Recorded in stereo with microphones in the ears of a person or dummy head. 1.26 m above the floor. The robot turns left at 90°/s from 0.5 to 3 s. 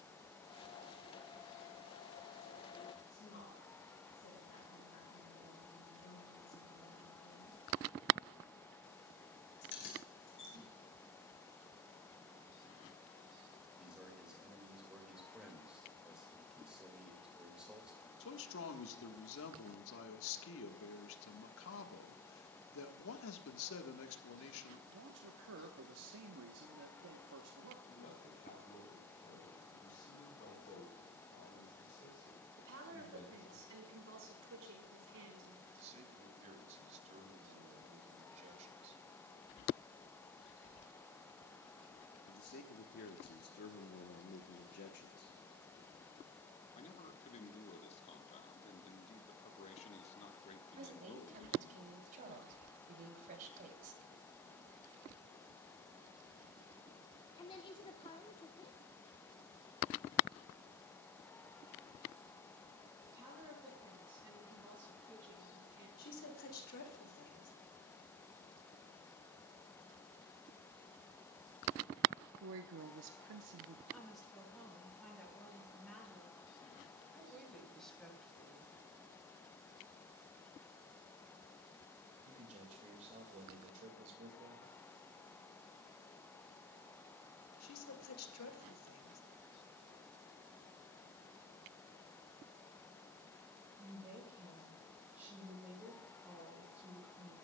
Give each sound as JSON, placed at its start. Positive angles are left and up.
{"t": 3.1, "sound": "a woman speaking", "side_deg": 50, "distance_m": 6.0}
{"t": 9.6, "sound": "keys jangling", "side_deg": 65, "distance_m": 4.5}
{"t": 13.8, "sound": "a man speaking", "side_deg": -5, "distance_m": 2.0}
{"t": 18.2, "sound": "a man speaking", "side_deg": 75, "distance_m": 1.4}
{"t": 24.9, "sound": "a man speaking", "side_deg": -80, "distance_m": 1.0}
{"t": 27.9, "sound": "a man speaking", "side_deg": 45, "distance_m": 3.5}
{"t": 32.6, "sound": "a woman speaking", "side_deg": -70, "distance_m": 4.0}
{"t": 35.6, "sound": "a man speaking", "side_deg": -40, "distance_m": 2.5}
{"t": 42.3, "sound": "a man speaking", "side_deg": 55, "distance_m": 1.0}
{"t": 46.8, "sound": "a man speaking", "side_deg": 35, "distance_m": 1.3}
{"t": 50.8, "sound": "a woman speaking", "side_deg": -45, "distance_m": 3.0}
{"t": 57.4, "sound": "a woman speaking", "side_deg": 30, "distance_m": 1.0}
{"t": 63.0, "sound": "a woman speaking", "side_deg": -10, "distance_m": 5.0}
{"t": 66.0, "sound": "a woman speaking", "side_deg": 65, "distance_m": 2.5}
{"t": 72.4, "sound": "a woman speaking", "side_deg": -65, "distance_m": 0.7}
{"t": 73.9, "sound": "a woman speaking", "side_deg": 5, "distance_m": 8.5}
{"t": 77.1, "sound": "a woman speaking", "side_deg": 5, "distance_m": 4.0}
{"t": 82.2, "sound": "a man speaking", "side_deg": -40, "distance_m": 1.8}
{"t": 87.6, "sound": "a woman speaking", "side_deg": 85, "distance_m": 1.9}
{"t": 93.8, "sound": "a woman speaking", "side_deg": -10, "distance_m": 4.5}